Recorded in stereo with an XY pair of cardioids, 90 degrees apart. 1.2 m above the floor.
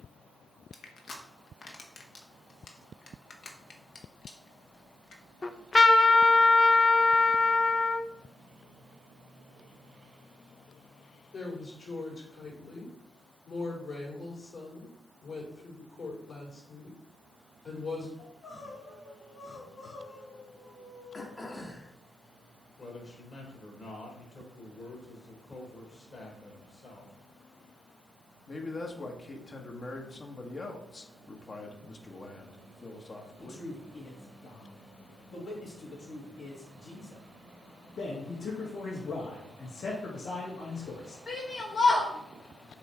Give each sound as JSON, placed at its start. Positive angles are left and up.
{"t": 0.7, "sound": "crushing", "azimuth_deg": 55, "distance_m": 1.2}
{"t": 5.4, "sound": "a trumpet", "azimuth_deg": 30, "distance_m": 0.6}
{"t": 11.3, "sound": "a woman speaking", "azimuth_deg": 50, "distance_m": 4.0}
{"t": 18.2, "sound": "crying", "azimuth_deg": 35, "distance_m": 3.0}
{"t": 21.1, "sound": "throat clearing", "azimuth_deg": 35, "distance_m": 1.4}
{"t": 22.8, "sound": "a man speaking", "azimuth_deg": 45, "distance_m": 3.0}
{"t": 28.5, "sound": "a man speaking", "azimuth_deg": 40, "distance_m": 1.3}
{"t": 33.4, "sound": "a man speaking", "azimuth_deg": 65, "distance_m": 3.0}
{"t": 38.0, "sound": "a man speaking", "azimuth_deg": 70, "distance_m": 2.5}
{"t": 41.3, "sound": "a shout", "azimuth_deg": 55, "distance_m": 1.4}